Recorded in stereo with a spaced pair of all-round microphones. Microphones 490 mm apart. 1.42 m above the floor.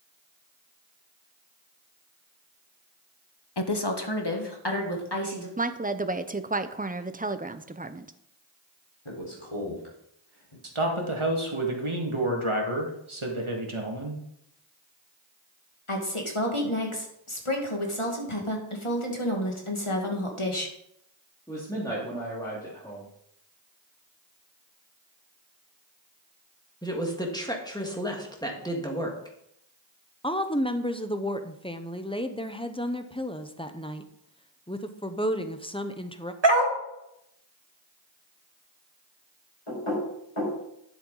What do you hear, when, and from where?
3.6 s a woman speaking: 55° left (ahead or behind), 0.9 m; by 5.5 s 50° left (ahead or behind), 3 m
5.6 s a woman speaking: 15° right (ahead or behind), 0.6 m
9.1 s a man speaking: 90° left, 4.5 m
10.6 s a man speaking: 80° right, 1.9 m
15.9 s a woman speaking: 80° left, 2 m
21.5 s a man speaking: 5° left (ahead or behind), 2 m
26.8 s a woman speaking: 10° left (ahead or behind), 1.6 m
30.2 s a woman speaking: 10° left (ahead or behind), 0.7 m
36.4 s a dog barking: 55° right (ahead or behind), 1.5 m
39.7 s knocking: 80° left, 5 m